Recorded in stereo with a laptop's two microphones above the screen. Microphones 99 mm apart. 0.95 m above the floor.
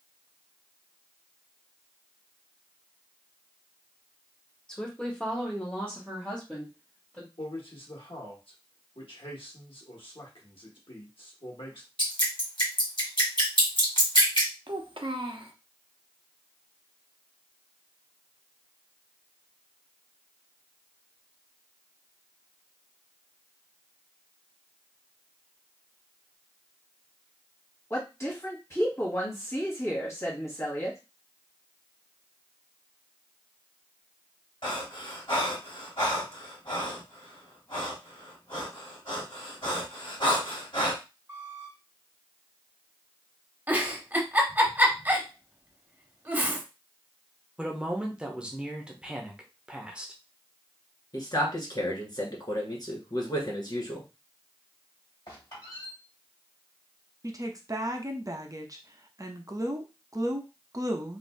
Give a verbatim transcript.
Swiftly following the loss of her husband, the... Or it is the heart, which hastens or slackens its beats, or makes... Papa. What different people one sees here, said Miss Elliot. But a moment that was near to panic passed. He stopped his carriage and said to Koremitsu, who was with him as usual. He takes bag and baggage, and glue, glue, glue,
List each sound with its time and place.
4.7 s a woman speaking: 10° left (ahead or behind), 0.8 m
7.4 s a man speaking: 65° left (ahead or behind), 1.2 m
12.0 s dripping: 60° left (ahead or behind), 1.6 m
14.7 s a child speaking: 65° right (ahead or behind), 0.6 m
27.9 s a woman speaking: 30° left (ahead or behind), 1.3 m
34.6 s breathing: 60° left (ahead or behind), 1.5 m
41.3 s a squeak: 30° right (ahead or behind), 1.2 m
43.7 s a giggle: 20° right (ahead or behind), 0.7 m
47.6 s a man speaking: 10° right (ahead or behind), 0.6 m
51.1 s a man speaking: 50° left (ahead or behind), 1.5 m
55.3 s a squeak: 50° left (ahead or behind), 1.7 m
57.2 s a woman speaking: 40° right (ahead or behind), 0.7 m